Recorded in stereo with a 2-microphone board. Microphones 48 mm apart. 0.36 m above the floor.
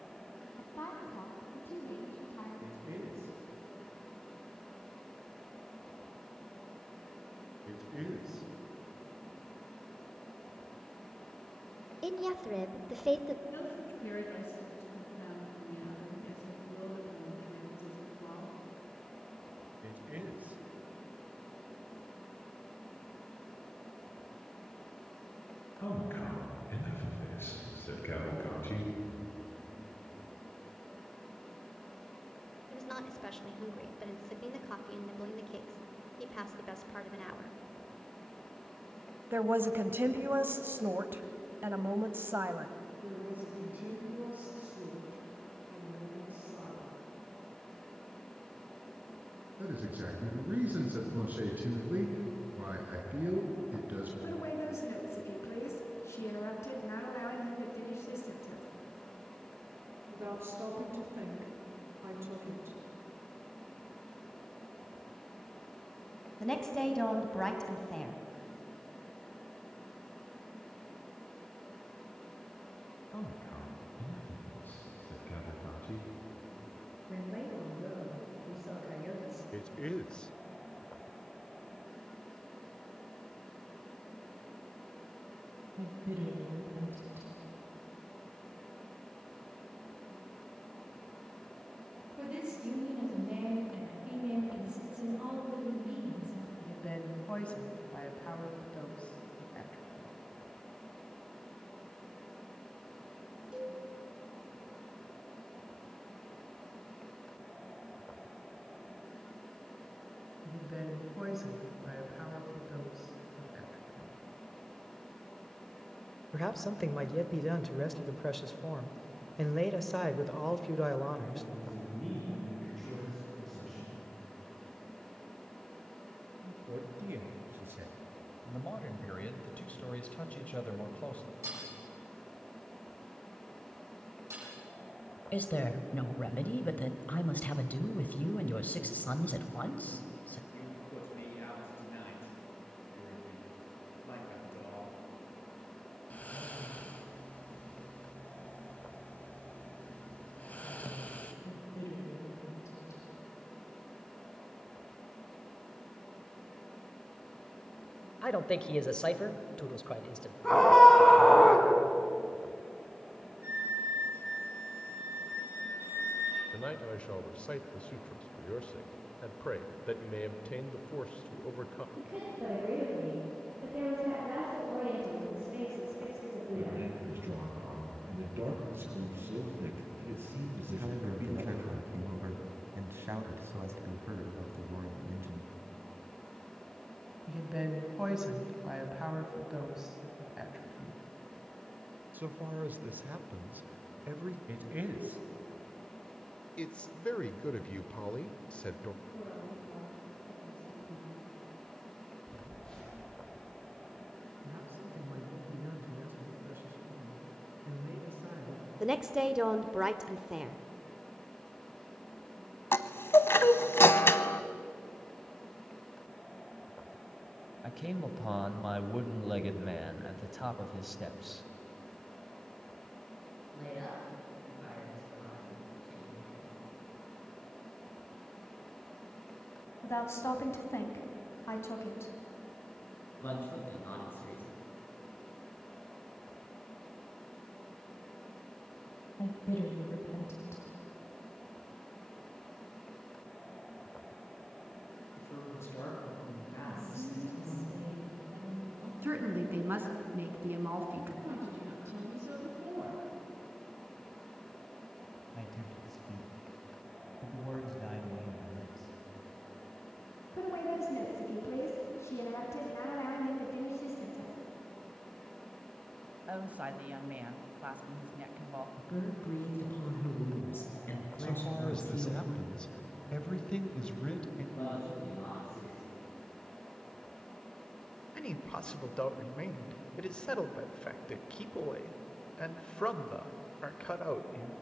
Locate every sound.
0.6 s a woman speaking: 60° left (ahead or behind), 2.5 m; by 2.5 s 45° left (ahead or behind), 3 m
2.6 s a man speaking: 80° right, 6.5 m
7.7 s a man speaking: 10° right (ahead or behind), 5 m
12.0 s a woman speaking: 5° right (ahead or behind), 1.4 m
13.5 s a woman speaking: 60° left (ahead or behind), 5 m
19.8 s a man speaking: 35° right (ahead or behind), 2 m
25.8 s a man speaking: 55° left (ahead or behind), 7 m
32.7 s a woman speaking: 10° left (ahead or behind), 1.7 m
39.3 s a woman speaking: 50° right (ahead or behind), 1.8 m
43.0 s a woman speaking: 35° right (ahead or behind), 7 m
49.6 s a man speaking: 35° right (ahead or behind), 4.5 m
54.2 s a woman speaking: 75° left (ahead or behind), 4.5 m
60.1 s a woman speaking: 60° right (ahead or behind), 6 m
66.4 s a woman speaking: 10° left (ahead or behind), 2 m
73.1 s a man speaking: 45° left (ahead or behind), 3 m
77.1 s a woman speaking: 5° right (ahead or behind), 7 m
79.5 s a man speaking: 15° left (ahead or behind), 0.8 m
85.8 s a woman speaking: 50° right (ahead or behind), 3 m
92.2 s a woman speaking: 20° right (ahead or behind), 10 m
96.6 s a woman speaking: 25° left (ahead or behind), 3 m
103.5 s a cowbell: 20° right (ahead or behind), 5 m
110.5 s a woman speaking: 5° right (ahead or behind), 4.5 m
116.3 s a man speaking: 5° left (ahead or behind), 1.4 m
121.3 s a man speaking: 5° left (ahead or behind), 9.5 m
126.4 s a man speaking: 55° right (ahead or behind), 4.5 m
128.4 s a man speaking: 30° left (ahead or behind), 2 m
131.4 s hammering: 75° right (ahead or behind), 9.5 m
135.3 s a woman speaking: 35° left (ahead or behind), 1.7 m
140.5 s a man speaking: 50° left (ahead or behind), 6.5 m
146.1 s snoring: 35° left (ahead or behind), 2 m
151.4 s a woman speaking: 80° left, 7 m
158.2 s a man speaking: 20° left (ahead or behind), 1.4 m
160.4 s a scream: 15° left (ahead or behind), 4 m
163.4 s a flute: 55° right (ahead or behind), 6.5 m
166.5 s a man speaking: 25° left (ahead or behind), 1.5 m
172.0 s a woman speaking: 25° right (ahead or behind), 6.5 m
176.6 s a man speaking: 60° right (ahead or behind), 6.5 m
180.7 s a man speaking: 60° right (ahead or behind), 3 m
187.3 s a woman speaking: 10° right (ahead or behind), 2.5 m
192.1 s a man speaking: 40° right (ahead or behind), 1.1 m
194.5 s a man speaking: 35° right (ahead or behind), 2 m
196.6 s a man speaking: 25° left (ahead or behind), 0.9 m
199.1 s a woman speaking: 30° left (ahead or behind), 10 m
202.3 s a phone buzzing: 20° left (ahead or behind), 8 m
204.4 s a man speaking: 50° right (ahead or behind), 5 m
208.8 s a woman speaking: 15° right (ahead or behind), 0.9 m
212.7 s a chime: 55° left (ahead or behind), 0.9 m
217.6 s a man speaking: 5° right (ahead or behind), 1.9 m
223.5 s a woman speaking: 10° left (ahead or behind), 8 m
229.8 s a woman speaking: 65° left (ahead or behind), 3 m
233.2 s a man speaking: 45° left (ahead or behind), 6.5 m
239.2 s a woman speaking: 65° left (ahead or behind), 2.5 m
245.2 s a woman speaking: 65° left (ahead or behind), 7.5 m
246.7 s a woman speaking: 80° right, 9.5 m
249.0 s a woman speaking: 45° right (ahead or behind), 3.5 m
251.2 s a woman speaking: 70° right (ahead or behind), 7 m
255.3 s a man speaking: 5° left (ahead or behind), 2 m
260.3 s a woman speaking: 75° left (ahead or behind), 3.5 m
266.3 s a woman speaking: 30° right (ahead or behind), 1.6 m
268.8 s a woman speaking: 50° left (ahead or behind), 5.5 m
271.2 s a man speaking: 20° left (ahead or behind), 2 m
274.5 s a man speaking: 55° left (ahead or behind), 7.5 m
278.1 s a man speaking: 20° left (ahead or behind), 1.5 m